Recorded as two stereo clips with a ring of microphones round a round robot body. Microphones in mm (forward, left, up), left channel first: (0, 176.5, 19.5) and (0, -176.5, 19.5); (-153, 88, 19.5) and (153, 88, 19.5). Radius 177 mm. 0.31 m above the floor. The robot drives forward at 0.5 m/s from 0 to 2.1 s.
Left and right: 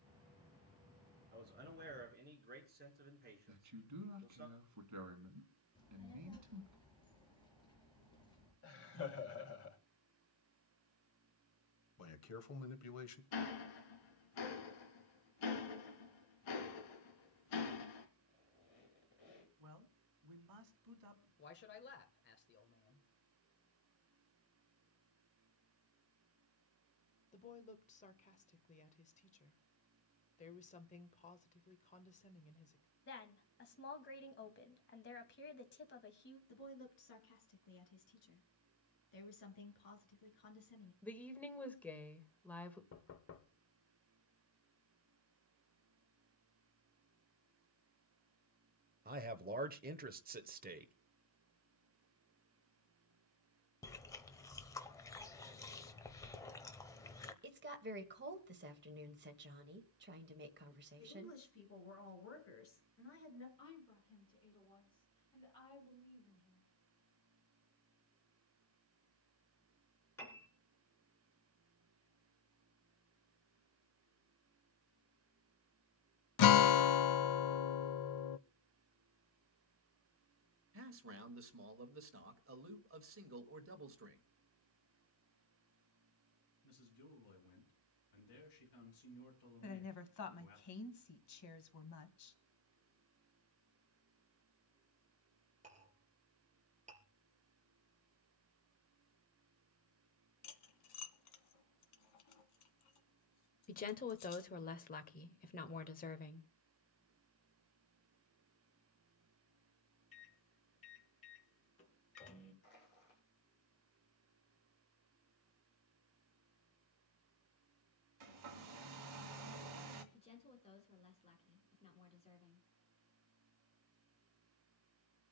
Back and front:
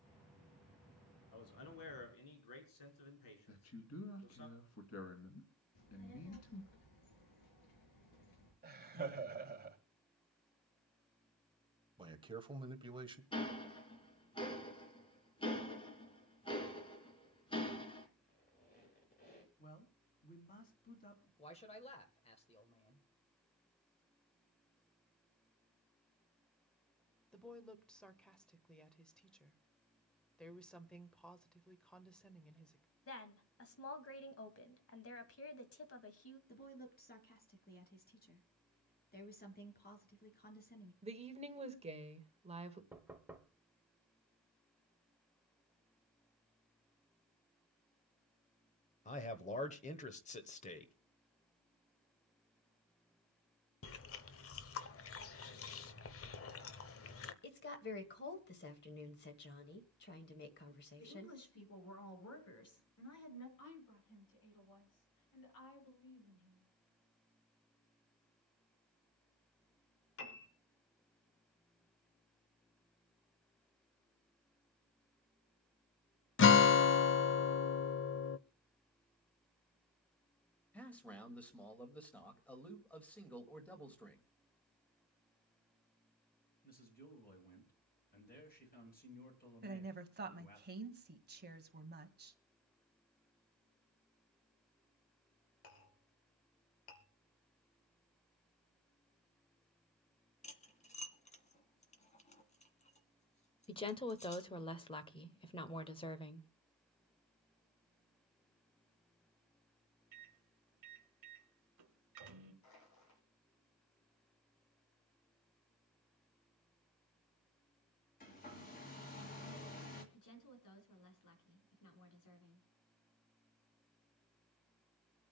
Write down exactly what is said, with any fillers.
I was unaware of any great sense of That impatience. you do not Though some care for dairymen and mean to. By a careful manipulation. Well, we must put up. Why should I laugh? Asked the old man. The boy looked sarcastically at his teacher. There was something positively condescending in his. Then a small grating opened, and there appeared the tip of a huge. The boy looked sarcastically at his teacher. There was something positively condescending. The evening was gay, lively. I have large interests at stake. It's got very cold this afternoon, said Johnny, trying to make conversation. The English people were all workers, and I had nothing. I brought him to Edelweiss, and I believe in him. Pass round the small of the stock a loop of single or double string. Missus Gilroy went, and there she found Signor Tolomeo. But I never thought my cane seat chairs were much. Be gentle with those who are less lucky, if not more deserving. Be gentle with those who are less lucky, if not more deserving.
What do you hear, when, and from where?
1.3 s a man speaking: 150° right, 4 m; by 4.5 s 155° right, 4.5 m
3.5 s a man speaking: 130° right, 2.5 m
5.8 s a child speaking: 165° left, 4.5 m
8.6 s laughter: 50° left, 2 m
12.0 s a man speaking: 70° left, 1.8 m
13.3 s ticking: 105° left, 3 m
18.2 s a squeak: 120° left, 9.5 m
19.6 s a man speaking: 115° right, 2 m
21.4 s a man speaking: 125° left, 1.3 m
27.3 s a woman speaking: 100° left, 1.2 m
33.1 s a woman speaking: 145° left, 2 m
36.5 s a woman speaking: 120° left, 4 m
41.0 s a woman speaking: 10° left, 1.4 m
42.9 s knocking: 80° left, 1.3 m
49.0 s a man speaking: 135° right, 1.0 m
53.8 s chewing: 170° left, 1.0 m
57.4 s a woman speaking: 135° right, 1.7 m
61.0 s a woman speaking: 145° left, 6.5 m
63.6 s a woman speaking: 165° left, 9 m
70.2 s a piano: 175° left, 4.5 m
76.4 s a guitar: 125° left, 0.6 m
80.7 s a man speaking: 100° right, 1.6 m
86.6 s a man speaking: 120° left, 6.5 m
89.6 s a woman speaking: 55° left, 2 m
95.6 s a clink: 160° right, 3.5 m
100.4 s cutlery clinking: 110° left, 1.9 m
103.7 s a woman speaking: 125° left, 1.0 m
110.1 s a microwave: 20° left, 2.5 m
112.6 s crushing: 150° left, 9 m
118.2 s a hair dryer: 115° right, 2 m
120.1 s a woman speaking: 165° left, 4 m